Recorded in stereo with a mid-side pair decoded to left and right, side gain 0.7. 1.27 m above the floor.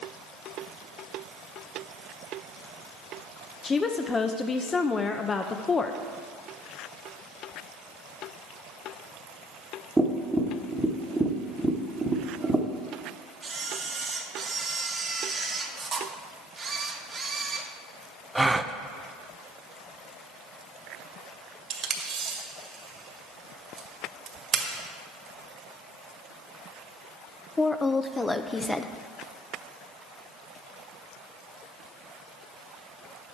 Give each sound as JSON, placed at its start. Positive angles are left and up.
{"t": 3.6, "sound": "a woman speaking", "azimuth_deg": 25, "distance_m": 0.7}
{"t": 10.0, "sound": "tapping", "azimuth_deg": -10, "distance_m": 1.4}
{"t": 13.4, "sound": "a camera shutter", "azimuth_deg": -25, "distance_m": 1.4}
{"t": 18.4, "sound": "a gasp", "azimuth_deg": -10, "distance_m": 0.6}
{"t": 21.7, "sound": "tape being pulled", "azimuth_deg": -45, "distance_m": 2.0}
{"t": 27.6, "sound": "a woman speaking", "azimuth_deg": 15, "distance_m": 0.7}